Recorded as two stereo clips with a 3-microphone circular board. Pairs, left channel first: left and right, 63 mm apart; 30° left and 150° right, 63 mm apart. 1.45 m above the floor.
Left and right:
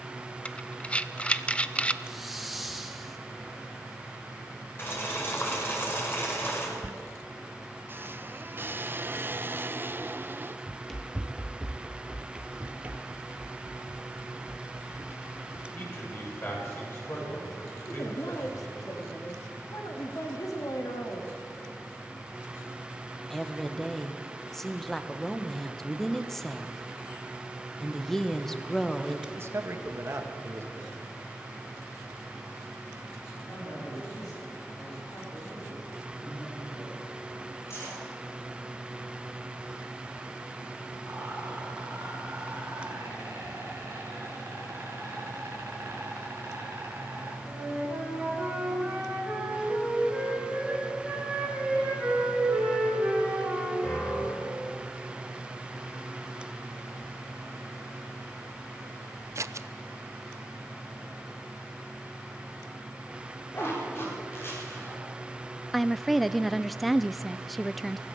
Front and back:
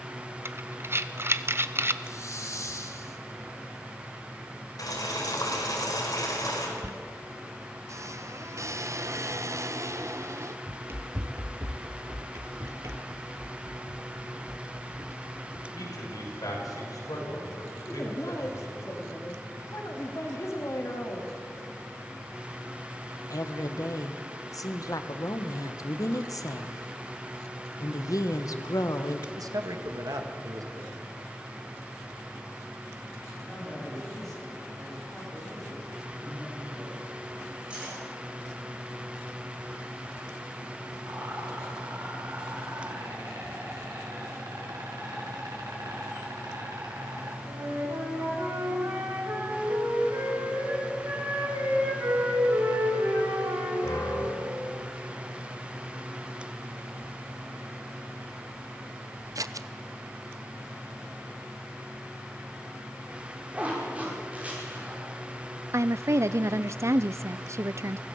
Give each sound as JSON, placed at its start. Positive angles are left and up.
{"t": 0.5, "sound": "breathing", "azimuth_deg": 160, "distance_m": 0.7}
{"t": 2.0, "sound": "a hiss", "azimuth_deg": 0, "distance_m": 1.5}
{"t": 4.8, "sound": "boiling", "azimuth_deg": 40, "distance_m": 5.0}
{"t": 6.8, "sound": "a squeak", "azimuth_deg": -135, "distance_m": 0.6}
{"t": 10.7, "sound": "running footsteps", "azimuth_deg": 170, "distance_m": 2.5}
{"t": 15.7, "sound": "a man speaking", "azimuth_deg": 40, "distance_m": 7.0}
{"t": 17.9, "sound": "a woman speaking", "azimuth_deg": 65, "distance_m": 3.0}
{"t": 23.3, "sound": "a woman speaking", "azimuth_deg": 5, "distance_m": 1.4}
{"t": 29.4, "sound": "a man speaking", "azimuth_deg": -140, "distance_m": 1.9}
{"t": 33.3, "sound": "a man speaking", "azimuth_deg": 110, "distance_m": 9.5}
{"t": 37.7, "sound": "cutlery clinking", "azimuth_deg": 135, "distance_m": 10.0}
{"t": 41.1, "sound": "a rattle", "azimuth_deg": -140, "distance_m": 6.0}
{"t": 47.5, "sound": "a flute", "azimuth_deg": -175, "distance_m": 7.5}
{"t": 53.8, "sound": "a piano", "azimuth_deg": 40, "distance_m": 8.5}
{"t": 59.4, "sound": "scissors", "azimuth_deg": -130, "distance_m": 0.7}
{"t": 63.5, "sound": "a zipper", "azimuth_deg": 140, "distance_m": 5.5}
{"t": 65.7, "sound": "a woman speaking", "azimuth_deg": 180, "distance_m": 0.6}